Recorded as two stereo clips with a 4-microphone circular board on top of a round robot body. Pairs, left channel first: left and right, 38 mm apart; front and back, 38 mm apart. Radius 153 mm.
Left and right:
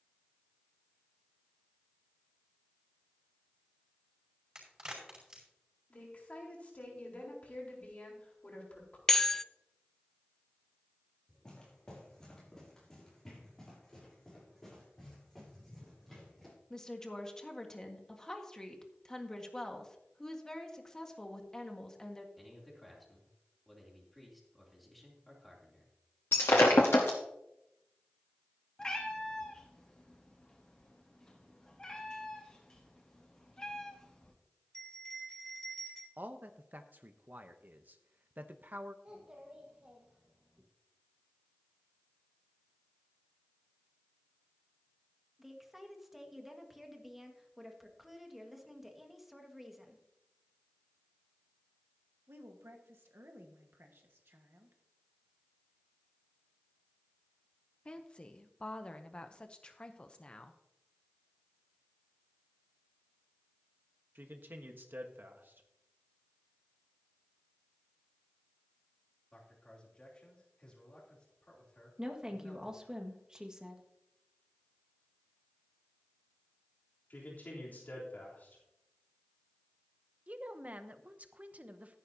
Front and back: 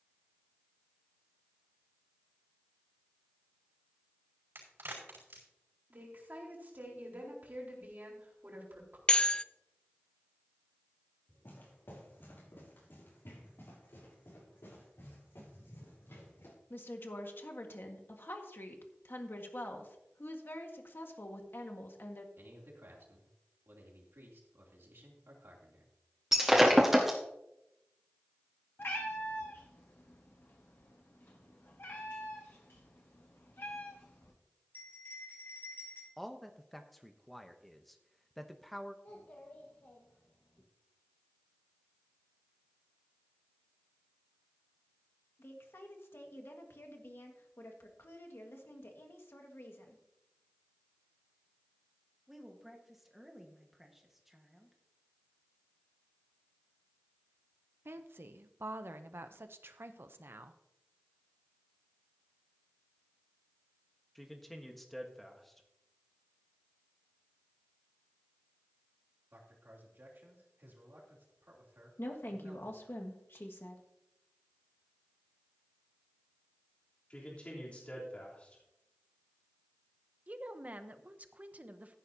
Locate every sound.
4.5 s a crack: 160° right, 5.5 m
5.9 s a woman speaking: 140° left, 4 m
9.1 s a bell: 25° left, 0.6 m
11.3 s footsteps: 25° left, 6 m; by 16.5 s straight ahead, 9.5 m
16.7 s a woman speaking: 15° left, 1.7 m
22.4 s a man speaking: straight behind, 3 m
26.3 s breaking glass: 95° left, 0.8 m
28.8 s a cat meowing: 20° left, 1.0 m
34.7 s a bell: 10° left, 7 m
36.2 s a man speaking: 90° right, 0.9 m
39.0 s a child speaking: 35° right, 1.4 m
45.4 s a woman speaking: 5° right, 1.8 m
52.3 s a woman speaking: 100° right, 1.4 m
57.9 s a woman speaking: 155° left, 0.7 m
64.2 s a man speaking: 90° right, 1.3 m
69.3 s a man speaking: 150° left, 3 m
72.0 s a woman speaking: 20° right, 1.8 m
77.1 s a man speaking: 55° left, 3.5 m
80.3 s a woman speaking: 135° right, 0.9 m